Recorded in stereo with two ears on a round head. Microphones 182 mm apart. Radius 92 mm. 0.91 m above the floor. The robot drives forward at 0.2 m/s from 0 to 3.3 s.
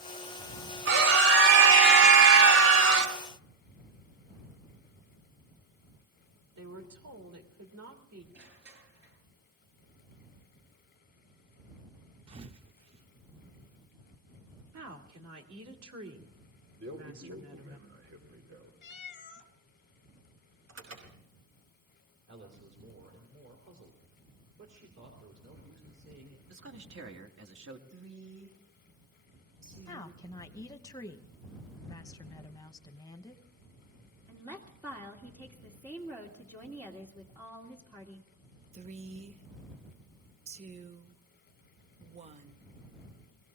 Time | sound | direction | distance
0.9 | a scream | 55° right (ahead or behind) | 1.6 m
6.6 | a woman speaking | 80° right | 3 m
8.3 | crushing | 60° right (ahead or behind) | 8.5 m
12.3 | a thud | 30° right (ahead or behind) | 0.6 m
14.7 | a woman speaking | 75° right (ahead or behind) | 2.5 m
16.8 | a man speaking | 65° right (ahead or behind) | 3 m
18.8 | a cat meowing | 55° left (ahead or behind) | 1.5 m
20.7 | an alarm | 85° right | 5 m
22.3 | a man speaking | 60° right (ahead or behind) | 3 m
26.5 | a man speaking | 65° right (ahead or behind) | 1.9 m
27.9 | a woman speaking | 75° right (ahead or behind) | 5.5 m
29.9 | a woman speaking | 20° left (ahead or behind) | 0.8 m
34.3 | a woman speaking | 20° right (ahead or behind) | 2 m
38.7 | a woman speaking | 30° right (ahead or behind) | 0.8 m